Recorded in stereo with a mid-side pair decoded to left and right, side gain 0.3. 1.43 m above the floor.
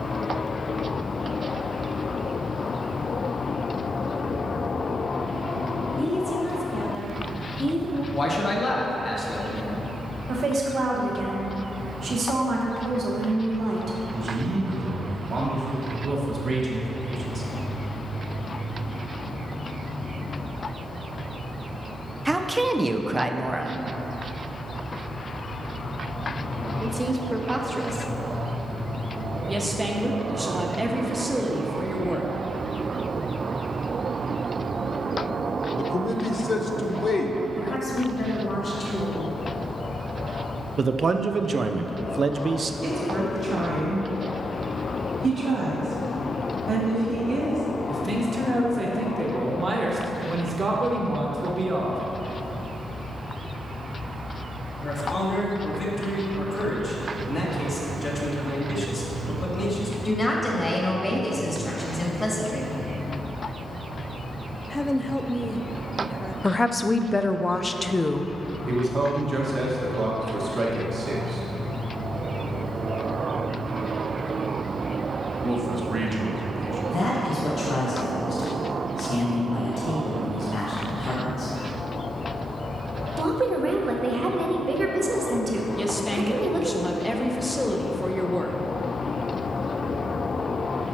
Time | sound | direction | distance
5.9 | a woman speaking | straight ahead | 1.4 m
8.1 | a man speaking | 50° left | 1.4 m
10.3 | a woman speaking | 70° right | 1.3 m
14.1 | a man speaking | 65° right | 2.5 m
16.0 | a man speaking | 55° right | 1.4 m
22.2 | a woman speaking | 20° right | 0.7 m
26.8 | a woman speaking | 20° right | 1.1 m
29.5 | a woman speaking | 20° right | 1.3 m
35.8 | a man speaking | 55° left | 0.8 m
37.6 | a woman speaking | 65° left | 2.5 m
40.8 | a man speaking | 55° right | 0.5 m
42.8 | a woman speaking | 60° right | 2 m
47.9 | a man speaking | 45° right | 1.6 m
54.8 | a man speaking | 50° left | 2 m
60.0 | a woman speaking | 30° left | 2 m
64.7 | a woman speaking | 20° left | 0.6 m
66.4 | a woman speaking | 30° left | 0.5 m
68.7 | a man speaking | 55° right | 1.6 m
75.4 | a man speaking | 35° right | 1.7 m
76.9 | a man speaking | 65° left | 1.4 m
83.2 | a woman speaking | 50° right | 1.2 m
85.8 | a woman speaking | 15° left | 1.0 m